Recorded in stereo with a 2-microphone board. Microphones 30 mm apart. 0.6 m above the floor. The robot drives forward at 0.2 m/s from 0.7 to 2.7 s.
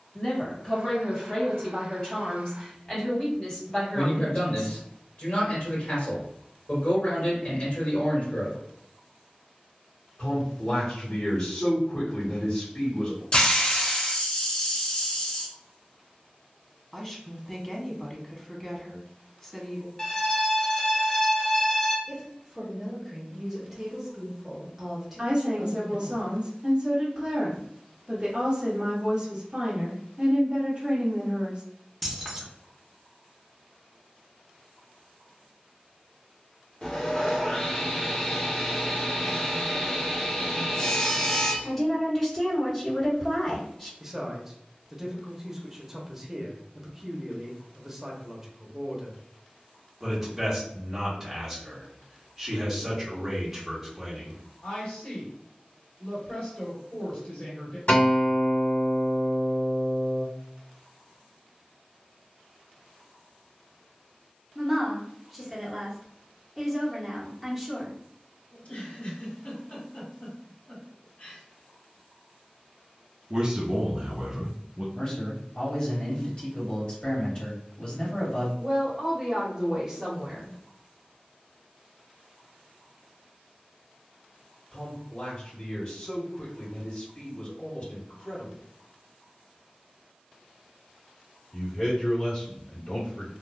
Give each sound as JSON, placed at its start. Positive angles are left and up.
{"t": 0.1, "sound": "a woman speaking", "side_deg": 30, "distance_m": 1.2}
{"t": 3.9, "sound": "a man speaking", "side_deg": 60, "distance_m": 2.0}
{"t": 10.2, "sound": "a man speaking", "side_deg": 35, "distance_m": 1.2}
{"t": 13.3, "sound": "a hiss", "side_deg": 35, "distance_m": 0.7}
{"t": 16.9, "sound": "a woman speaking", "side_deg": 15, "distance_m": 0.7}
{"t": 20.0, "sound": "a violin", "side_deg": 20, "distance_m": 0.5}
{"t": 22.1, "sound": "a woman speaking", "side_deg": -5, "distance_m": 0.7}
{"t": 25.2, "sound": "a woman speaking", "side_deg": -30, "distance_m": 1.2}
{"t": 32.0, "sound": "keys jangling", "side_deg": -5, "distance_m": 0.7}
{"t": 36.8, "sound": "sawing", "side_deg": 20, "distance_m": 0.8}
{"t": 41.6, "sound": "a woman speaking", "side_deg": 15, "distance_m": 1.4}
{"t": 44.0, "sound": "a man speaking", "side_deg": -10, "distance_m": 0.6}
{"t": 50.0, "sound": "a man speaking", "side_deg": -5, "distance_m": 1.1}
{"t": 54.6, "sound": "a woman speaking", "side_deg": 50, "distance_m": 1.6}
{"t": 57.9, "sound": "a guitar", "side_deg": 75, "distance_m": 1.5}
{"t": 64.5, "sound": "a woman speaking", "side_deg": 0, "distance_m": 1.0}
{"t": 68.5, "sound": "a giggle", "side_deg": 60, "distance_m": 1.6}
{"t": 73.3, "sound": "a man speaking", "side_deg": -25, "distance_m": 0.8}
{"t": 75.0, "sound": "a man speaking", "side_deg": 30, "distance_m": 1.4}
{"t": 78.6, "sound": "a woman speaking", "side_deg": -10, "distance_m": 1.7}
{"t": 84.7, "sound": "a man speaking", "side_deg": 45, "distance_m": 1.6}
{"t": 91.5, "sound": "a man speaking", "side_deg": 35, "distance_m": 1.5}